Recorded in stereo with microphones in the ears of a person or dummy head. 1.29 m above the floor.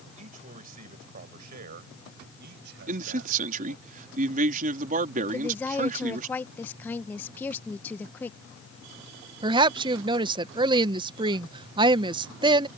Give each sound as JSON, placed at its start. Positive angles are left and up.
{"t": 0.2, "sound": "a man speaking", "side_deg": -40}
{"t": 2.9, "sound": "a man speaking", "side_deg": -45}
{"t": 5.3, "sound": "a woman speaking", "side_deg": 10}
{"t": 9.4, "sound": "a woman speaking", "side_deg": -25}